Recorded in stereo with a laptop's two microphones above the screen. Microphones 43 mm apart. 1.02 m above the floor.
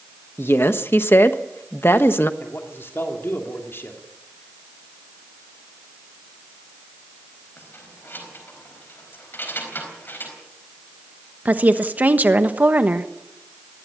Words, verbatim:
Yes, he said, that is not. And what does the skull do aboard the ship? Because he is a stranger and a foreigner.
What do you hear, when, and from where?
0.4 s a woman speaking: 60° left (ahead or behind), 1.1 m
2.4 s a man speaking: 60° left (ahead or behind), 2.5 m
7.6 s keys jangling: 50° left (ahead or behind), 4 m
11.4 s a woman speaking: 40° right (ahead or behind), 1.1 m